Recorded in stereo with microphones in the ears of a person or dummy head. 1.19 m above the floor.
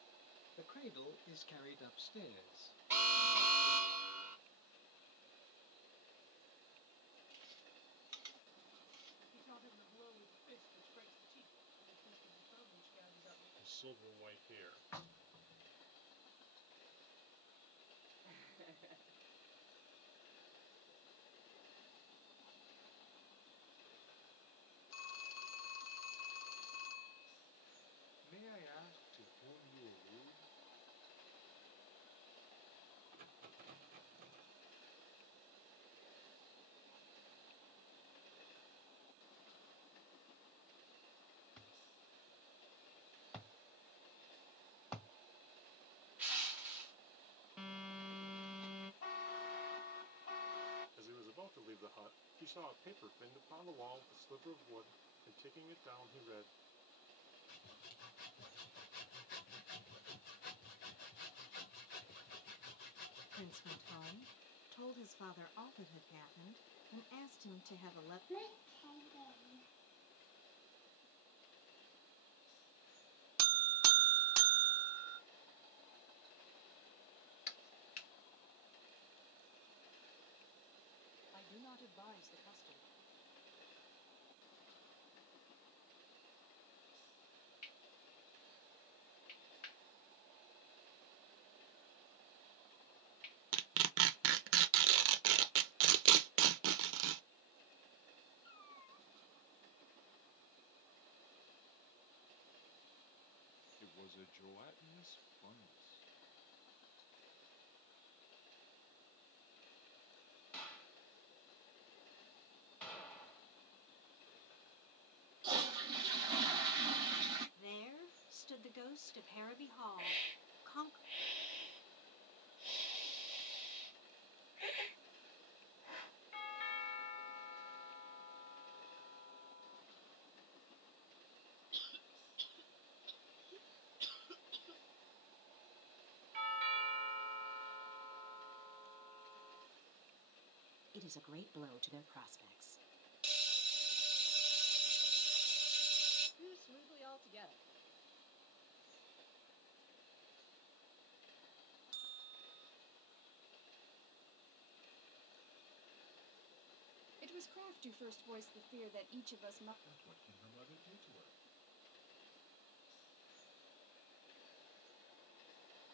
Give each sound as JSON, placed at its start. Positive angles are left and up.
{"t": 0.6, "sound": "a man speaking", "side_deg": 45, "distance_m": 1.0}
{"t": 2.9, "sound": "an alarm", "side_deg": -15, "distance_m": 1.3}
{"t": 7.3, "sound": "chewing", "side_deg": -15, "distance_m": 1.2}
{"t": 9.3, "sound": "a woman speaking", "side_deg": 55, "distance_m": 1.9}
{"t": 13.6, "sound": "a man speaking", "side_deg": -40, "distance_m": 0.7}
{"t": 14.9, "sound": "knocking", "side_deg": 20, "distance_m": 1.4}
{"t": 18.2, "sound": "laughter", "side_deg": -50, "distance_m": 0.8}
{"t": 24.9, "sound": "a phone ringing", "side_deg": 70, "distance_m": 0.6}
{"t": 28.2, "sound": "a man speaking", "side_deg": 55, "distance_m": 0.9}
{"t": 33.1, "sound": "a rattle", "side_deg": -35, "distance_m": 0.8}
{"t": 41.6, "sound": "a thud", "side_deg": 0, "distance_m": 1.6}
{"t": 46.2, "sound": "crushing", "side_deg": -5, "distance_m": 0.7}
{"t": 47.6, "sound": "a phone buzzing", "side_deg": -10, "distance_m": 0.8}
{"t": 49.0, "sound": "a buzzer", "side_deg": 55, "distance_m": 1.5}
{"t": 51.0, "sound": "a man speaking", "side_deg": -10, "distance_m": 0.9}
{"t": 57.5, "sound": "sawing", "side_deg": 50, "distance_m": 1.3}
{"t": 63.4, "sound": "a woman speaking", "side_deg": 65, "distance_m": 0.6}
{"t": 68.3, "sound": "a child speaking", "side_deg": 5, "distance_m": 1.2}
{"t": 73.4, "sound": "a buzzer", "side_deg": -80, "distance_m": 0.5}
{"t": 77.5, "sound": "a clap", "side_deg": 35, "distance_m": 1.1}
{"t": 81.3, "sound": "a woman speaking", "side_deg": 15, "distance_m": 0.6}
{"t": 87.6, "sound": "cutlery clinking", "side_deg": 50, "distance_m": 1.4}
{"t": 93.5, "sound": "tearing paper", "side_deg": -75, "distance_m": 0.6}
{"t": 98.4, "sound": "a cat meowing", "side_deg": 30, "distance_m": 1.8}
{"t": 103.8, "sound": "a man speaking", "side_deg": 40, "distance_m": 0.6}
{"t": 110.5, "sound": "a gunshot", "side_deg": 0, "distance_m": 1.5}
{"t": 115.4, "sound": "a toilet flushing", "side_deg": -25, "distance_m": 0.8}
{"t": 117.6, "sound": "a woman speaking", "side_deg": 75, "distance_m": 0.9}
{"t": 120.0, "sound": "a hiss", "side_deg": 40, "distance_m": 1.9}
{"t": 126.3, "sound": "a doorbell", "side_deg": 40, "distance_m": 0.7}
{"t": 131.7, "sound": "a cough", "side_deg": -10, "distance_m": 1.4}
{"t": 136.3, "sound": "a doorbell", "side_deg": -35, "distance_m": 1.5}
{"t": 140.9, "sound": "a woman speaking", "side_deg": -15, "distance_m": 0.6}
{"t": 143.2, "sound": "a bell", "side_deg": -10, "distance_m": 1.0}
{"t": 146.4, "sound": "a woman speaking", "side_deg": 5, "distance_m": 0.6}
{"t": 151.9, "sound": "a bell", "side_deg": -65, "distance_m": 0.8}
{"t": 157.2, "sound": "a woman speaking", "side_deg": -20, "distance_m": 0.5}
{"t": 159.8, "sound": "a man speaking", "side_deg": 55, "distance_m": 1.8}